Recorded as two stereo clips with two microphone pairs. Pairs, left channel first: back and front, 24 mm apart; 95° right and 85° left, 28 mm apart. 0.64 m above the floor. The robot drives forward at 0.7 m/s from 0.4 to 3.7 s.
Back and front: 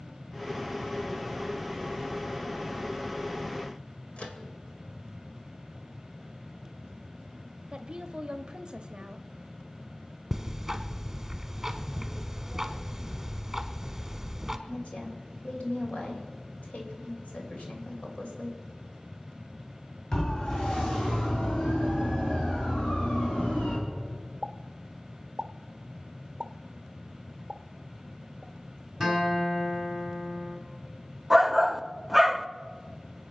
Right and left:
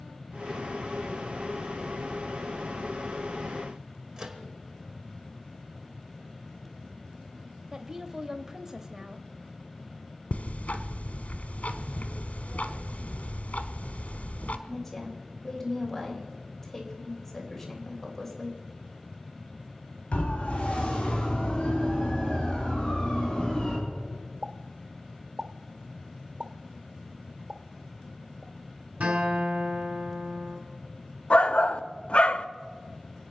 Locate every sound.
4.2 s a microwave: 150° left, 1.7 m
7.7 s a woman speaking: 25° left, 0.8 m
10.3 s ticking: 75° right, 1.0 m
14.7 s a woman speaking: 170° right, 3.5 m
20.1 s a siren: 130° right, 3.5 m; by 23.8 s 155° right, 6 m
24.4 s a pop: 45° left, 0.7 m
29.0 s a guitar: 100° left, 5.5 m
31.3 s a shout: 80° right, 0.8 m